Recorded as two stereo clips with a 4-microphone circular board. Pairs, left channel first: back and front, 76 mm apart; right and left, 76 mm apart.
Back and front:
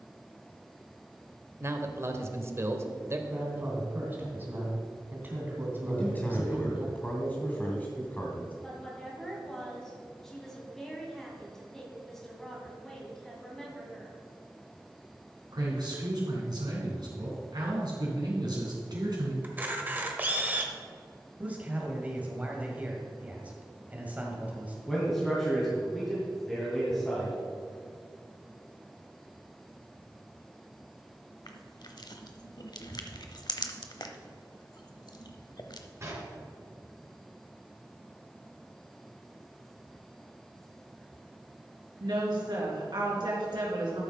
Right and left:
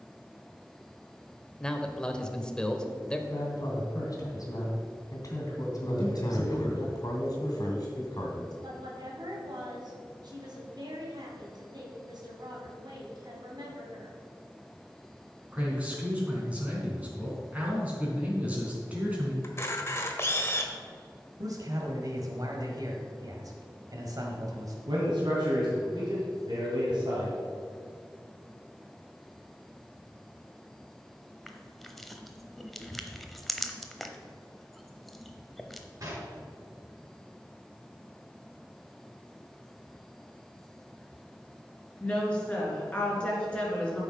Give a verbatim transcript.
Now that blood has been spilled, their grandfather first took his knife and turned towards By the Mother time they were at Carlos refrigerated carpet. But whatever it was, she was very happy to think that Mister Robert Wade had remembered her. Pray excuse my anxiety, Miss Wolf. Alan's good name is as dear to me. Whose cattle are these and why are they here? He asked, in a silent voice. When the structure is completed, they are laid aside. No, sir. Our Dutch devil is not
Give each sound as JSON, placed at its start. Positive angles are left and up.
{"t": 1.6, "sound": "a man speaking", "azimuth_deg": -20, "distance_m": 0.9}
{"t": 3.3, "sound": "a woman speaking", "azimuth_deg": -55, "distance_m": 3.0}
{"t": 5.9, "sound": "a man speaking", "azimuth_deg": -115, "distance_m": 2.0}
{"t": 8.6, "sound": "a woman speaking", "azimuth_deg": 95, "distance_m": 2.5}
{"t": 15.5, "sound": "a man speaking", "azimuth_deg": 20, "distance_m": 3.5}
{"t": 19.4, "sound": "a camera shutter", "azimuth_deg": -55, "distance_m": 1.2}
{"t": 21.4, "sound": "a man speaking", "azimuth_deg": 65, "distance_m": 1.5}
{"t": 24.9, "sound": "a man speaking", "azimuth_deg": 95, "distance_m": 2.5}
{"t": 31.5, "sound": "crushing", "azimuth_deg": 180, "distance_m": 0.9}
{"t": 36.0, "sound": "knocking", "azimuth_deg": 50, "distance_m": 3.5}
{"t": 42.0, "sound": "a woman speaking", "azimuth_deg": -15, "distance_m": 3.5}